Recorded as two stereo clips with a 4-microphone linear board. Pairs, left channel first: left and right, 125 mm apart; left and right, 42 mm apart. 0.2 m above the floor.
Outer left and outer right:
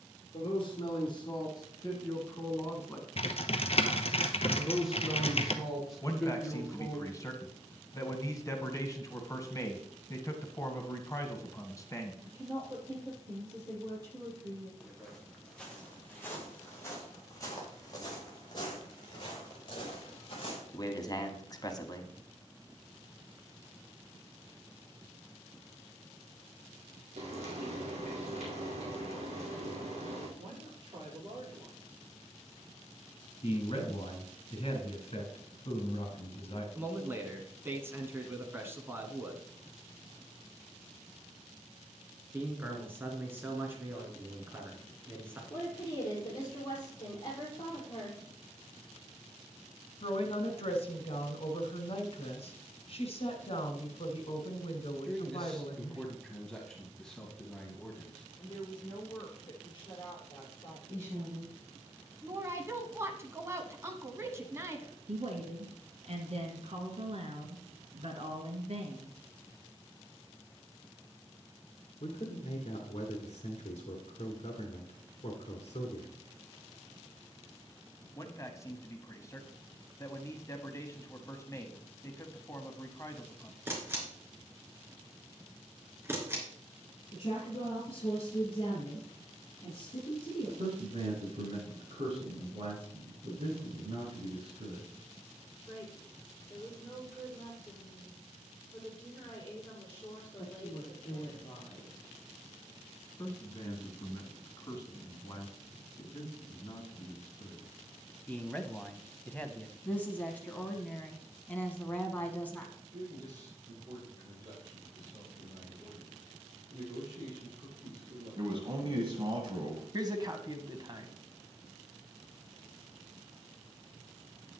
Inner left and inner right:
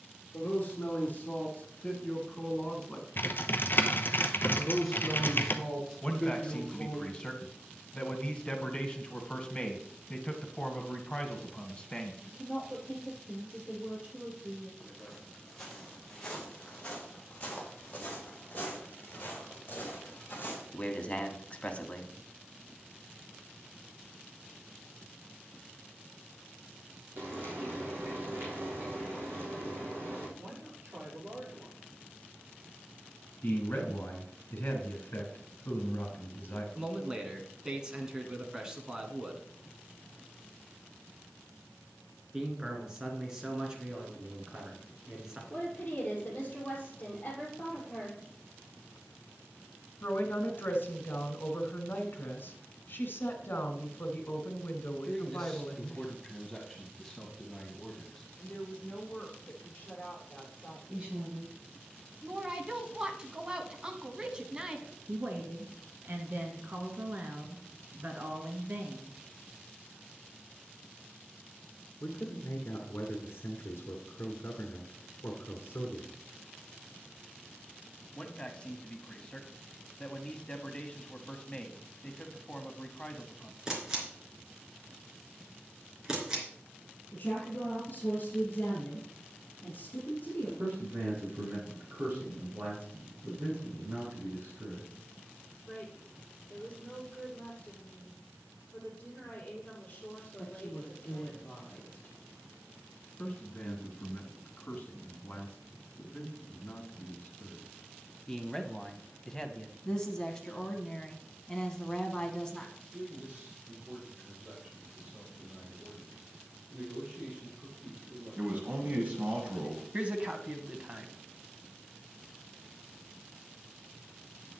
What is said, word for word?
A low-smelling salt, fit your prologue, but a low-smelling salt. One fact seemed to be pretty certain, that when these depredations were first made, they took the form of reprisals upon the Spaniards. I cannot but think of things as they were two or three years ago. Waved his hand expressively. Why not try the large one? Being red wine, it had the effect of filling rock into his eyes. A moment later, Bates entered with a fresh supply of wood. Being burned was suddenly so much realer than being clever. What a pity it is that Mister Weston ever thought of her. Throwing on a dressing gown over her nightdress, she sat down before the open window with the Bible in her. During this important transaction of the self-denying orders, and there was no work that could shut out that thought. Nor I don't want to go out to Uncle Richard neither. He waited, and then called aloud, but all in vain. We couldn't make out whether the sentries were pro-government or pro-Soviet. One fact seems to be pretty certain, that when these depredations were first made, they took the form of reprisals upon them. The tractable office was to examine it, and stooping to the person man to prevent cursing and blasphemy, but Vincent was not to be discouraged. Right, there was no good left in me, for the dinner I ate on the shore for late was ill-advised. Person man to prevent cursing and blasphemy, but Vincent was not to be discouraged. Being red wine, it had the... This is extraordinary, and as the rabbi does not... During this important transaction of the self-denying orders, the negotiations for peace were left... There was only a small drove. Here's a copy of the Times.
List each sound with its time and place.
0.3 s a man speaking: 45° left (ahead or behind), 2.5 m; by 3.1 s 15° left (ahead or behind), 1.6 m
3.2 s typing on a keyboard: 55° left (ahead or behind), 0.8 m
4.5 s a man speaking: 5° right (ahead or behind), 3 m
6.0 s a man speaking: 25° left (ahead or behind), 1.6 m
12.2 s a woman speaking: 30° right (ahead or behind), 7 m
14.8 s footsteps: centre (ahead or behind), 3.5 m; by 20.6 s 45° left (ahead or behind), 6.5 m
20.7 s a man speaking: 30° left (ahead or behind), 1.3 m
27.2 s frying: 60° right (ahead or behind), 4 m
30.4 s a man speaking: 45° right (ahead or behind), 6 m
33.4 s a man speaking: 50° left (ahead or behind), 2.5 m
36.8 s a man speaking: 20° right (ahead or behind), 1.7 m
42.3 s a man speaking: 15° right (ahead or behind), 2.5 m
45.5 s a woman speaking: 35° left (ahead or behind), 6 m
50.0 s a woman speaking: 50° left (ahead or behind), 1.7 m
55.0 s a man speaking: 5° left (ahead or behind), 1.5 m
58.4 s a woman speaking: 35° left (ahead or behind), 4.5 m
60.9 s a woman speaking: 25° right (ahead or behind), 5.5 m
62.2 s a woman speaking: 20° right (ahead or behind), 1.3 m
65.1 s a woman speaking: 55° right (ahead or behind), 2 m
72.0 s a man speaking: 50° left (ahead or behind), 1.7 m
78.2 s a man speaking: 25° left (ahead or behind), 1.2 m
83.7 s a camera shutter: 20° right (ahead or behind), 3 m
87.1 s a woman speaking: 50° left (ahead or behind), 4.5 m
90.6 s a man speaking: 60° right (ahead or behind), 6 m
95.7 s a woman speaking: 25° left (ahead or behind), 7 m
100.4 s a woman speaking: 35° left (ahead or behind), 4 m
103.2 s a man speaking: 30° left (ahead or behind), 2 m
108.3 s a man speaking: 15° left (ahead or behind), 1.0 m
109.8 s a woman speaking: 15° left (ahead or behind), 1.3 m
112.9 s a man speaking: 30° right (ahead or behind), 5.5 m
118.4 s a man speaking: 35° right (ahead or behind), 1.6 m
119.9 s a man speaking: 30° right (ahead or behind), 1.2 m